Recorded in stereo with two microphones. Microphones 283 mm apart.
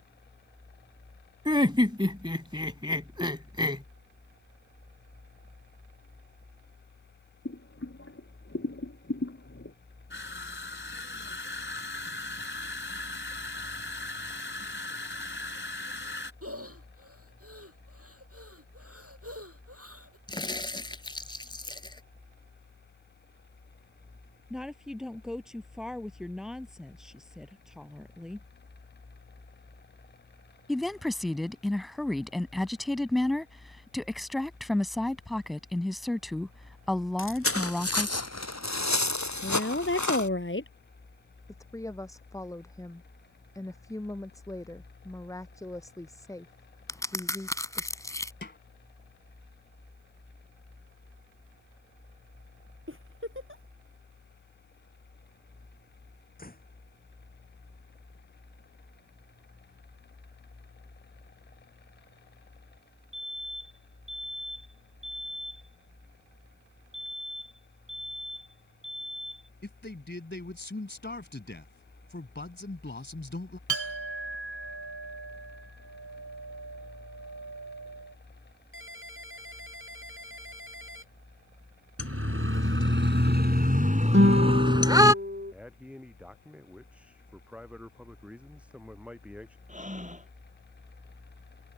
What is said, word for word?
Not if you don't go too far with your nonsense, she said tolerantly. He then proceeded in a hurried and agitated manner to extract from a side pocket in his surtout a large Morocco... Well, that's all right. The three of us followed him, and a few moments later, miraculously safe, we reached the... If they did, they would soon starve to death, for buds and blossoms don't... Had he any document which, for private or public reasons, someone might be anxious...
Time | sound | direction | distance
1.4 | laughter | 15° right (ahead or behind) | ?
7.5 | boiling | 45° left (ahead or behind) | ?
10.1 | crushing | 40° left (ahead or behind) | ?
16.4 | breathing | 55° right (ahead or behind) | ?
20.3 | a crack | 15° left (ahead or behind) | ?
24.5 | a woman speaking | centre (ahead or behind) | ?
30.7 | a woman speaking | centre (ahead or behind) | ?
37.2 | footsteps | 45° left (ahead or behind) | ?
39.4 | a woman speaking | 45° left (ahead or behind) | ?
41.5 | a woman speaking | 10° left (ahead or behind) | ?
46.9 | a crack | 10° left (ahead or behind) | ?
48.4 | a snare drum | 35° left (ahead or behind) | ?
52.9 | a giggle | 45° right (ahead or behind) | ?
56.4 | a door slam | 30° left (ahead or behind) | ?
63.1 | a fire alarm | 45° right (ahead or behind) | ?
69.6 | a man speaking | 40° left (ahead or behind) | ?
73.7 | a clink | 55° left (ahead or behind) | ?
78.7 | a ringtone | 45° right (ahead or behind) | ?
82.0 | a siren | 50° right (ahead or behind) | ?
84.1 | a guitar | 40° right (ahead or behind) | ?
85.5 | a man speaking | 5° right (ahead or behind) | ?
89.7 | breathing | 25° right (ahead or behind) | ?